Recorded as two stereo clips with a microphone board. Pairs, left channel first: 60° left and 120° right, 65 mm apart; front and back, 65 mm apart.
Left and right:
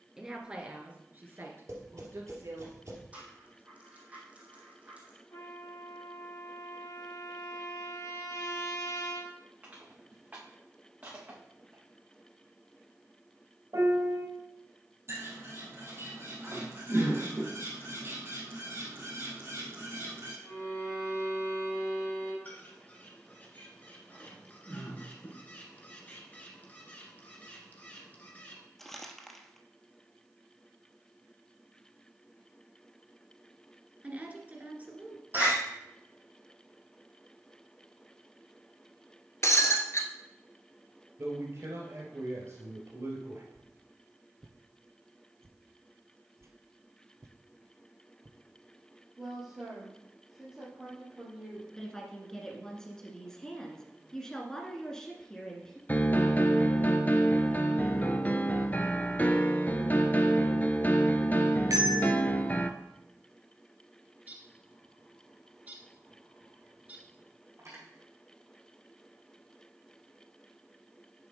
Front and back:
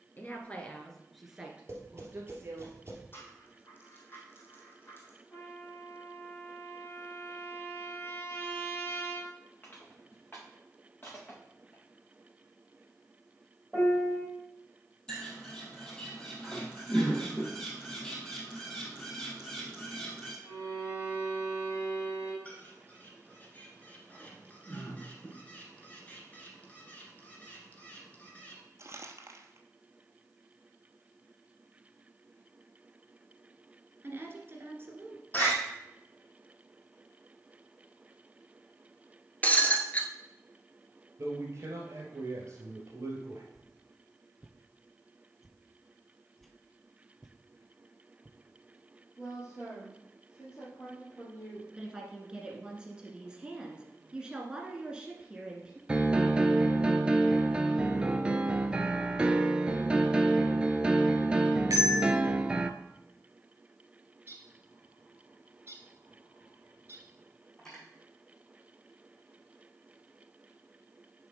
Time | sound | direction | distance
0.2 | a woman speaking | 40° right | 1.4 m
1.7 | tapping | 140° right | 2.5 m
3.1 | a rattle | 55° right | 2.5 m
5.3 | a trumpet | 45° left | 1.7 m
9.6 | crushing | 60° right | 3 m
13.7 | a piano | 100° right | 3.5 m
15.1 | a bird | 80° right | 3 m
20.4 | a violin | 45° left | 4 m
22.4 | a bird | 35° left | 1.8 m
28.8 | crumpling | 145° left | 1.0 m
34.0 | a woman speaking | 170° right | 1.8 m
35.3 | a door slam | 65° right | 3.5 m
39.4 | breaking glass | 55° left | 1.1 m
41.2 | a man speaking | 155° right | 2 m
43.5 | a whoosh | 90° right | 0.7 m
49.2 | a woman speaking | 45° right | 2.5 m
51.8 | a woman speaking | 125° left | 1.6 m
55.9 | a piano | 110° left | 0.6 m
61.7 | a bell | 150° right | 2.5 m
64.3 | a bird | 170° right | 1.5 m
67.6 | cutlery clinking | 80° right | 4.5 m